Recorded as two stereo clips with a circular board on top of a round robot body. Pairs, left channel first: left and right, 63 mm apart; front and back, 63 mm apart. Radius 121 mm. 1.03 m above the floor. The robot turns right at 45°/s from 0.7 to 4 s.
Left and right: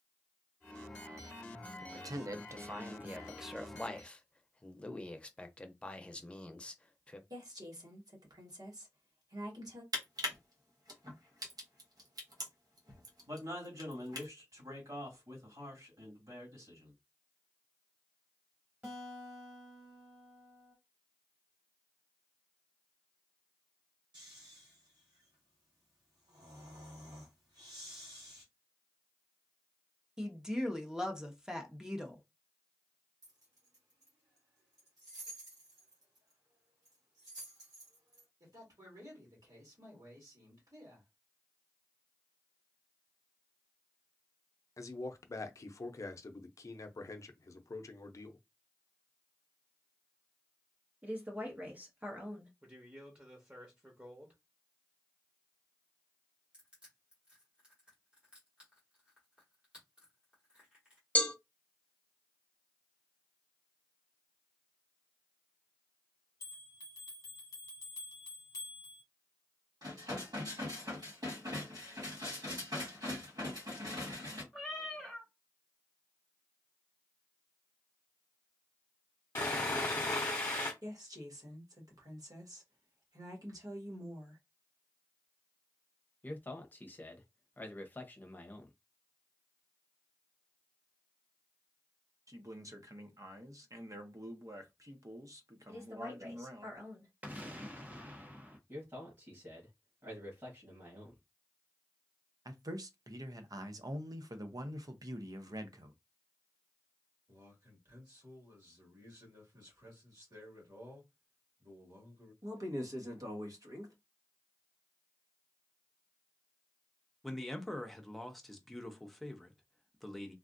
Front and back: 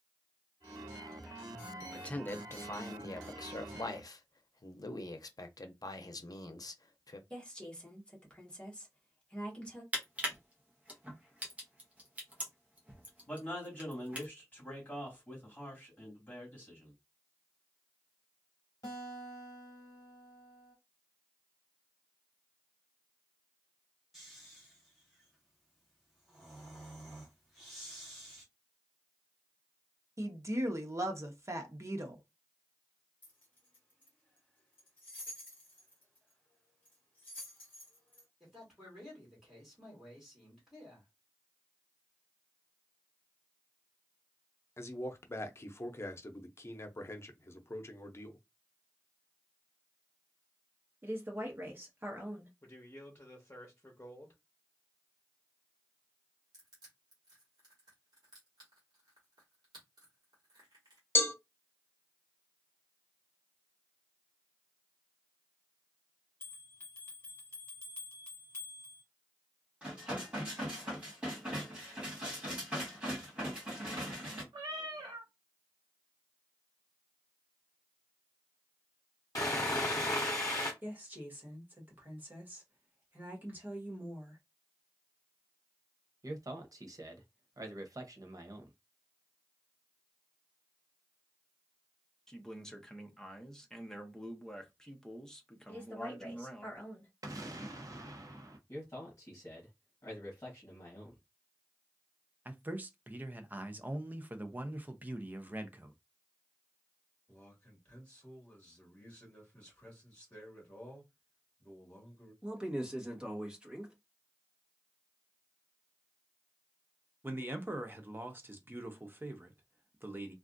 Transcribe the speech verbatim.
Pretended to find the elixir of life, and Louis expected by his means to... Yes, Jason, said the princess, and I can tell... But neither gentleman wished to break off with a harsh and bare decision. He dearly loves a fat beetle. If that were really the case, my way seemed clear. As he walked back, he forecasted with a keen apprehension his approaching ordeal. It is the white race, our own. Would you yield to the thirst for gold? Yes, Jason, said the princess, and I can tell you more. Your thoughts, he said, are the reflection of my own. She blinks her cunning eyes, and their blue-black pupils become large and round. It is the white race, our own. Your thoughts, he said, are the reflection of my own. At first, Peter had eyes only for the wonderful beauty of Redcoat. Block and pencil as the reason of his presence there at all, no longer... Lumpiness isn't always strength. When the emperor had lost his beautiful favorite, the lady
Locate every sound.
1.8 s a man speaking: 80° right, 0.6 m; by 7.2 s 20° left, 0.6 m
7.3 s a woman speaking: 75° right, 1.4 m
9.9 s crushing: 110° right, 0.9 m
13.3 s a man speaking: 65° right, 2.5 m
18.8 s a guitar: 25° right, 1.1 m
24.1 s snoring: 90° right, 0.7 m
30.2 s a woman speaking: 165° right, 0.9 m
33.2 s keys jangling: 65° right, 1.4 m
38.4 s a man speaking: 95° right, 2 m
44.8 s a man speaking: 50° left, 0.5 m
51.0 s a woman speaking: 145° right, 1.0 m
52.6 s a man speaking: 40° right, 1.1 m
56.5 s crushing: 165° right, 1.0 m
61.1 s a cowbell: 35° left, 1.0 m
66.4 s a bell: 55° left, 1.0 m
69.8 s dishes clattering: 105° right, 2 m
74.5 s a cat meowing: 175° right, 0.5 m
79.3 s sawing: 40° left, 0.9 m
80.8 s a woman speaking: 115° right, 1.4 m
86.2 s a man speaking: 150° left, 0.8 m
92.3 s a man speaking: 80° right, 0.9 m
95.7 s a woman speaking: 60° right, 2.0 m
97.2 s an explosion: 155° right, 0.7 m
98.7 s a man speaking: 50° right, 1.5 m
102.5 s a man speaking: 115° right, 0.5 m
107.3 s a man speaking: 70° right, 2.0 m
112.4 s a man speaking: 105° right, 1.3 m
117.2 s a man speaking: 175° left, 0.9 m